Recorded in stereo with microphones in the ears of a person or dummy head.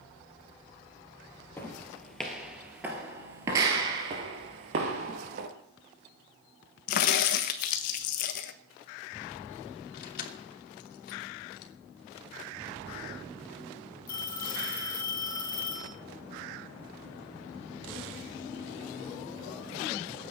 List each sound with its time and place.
1.6 s footsteps: 10° left (ahead or behind), 2.5 m; by 5.5 s 50° right (ahead or behind), 2.5 m
6.9 s a crack: 50° left (ahead or behind), 1.3 m
9.9 s keys jangling: 50° left (ahead or behind), 3 m
14.1 s a phone ringing: 15° left (ahead or behind), 7 m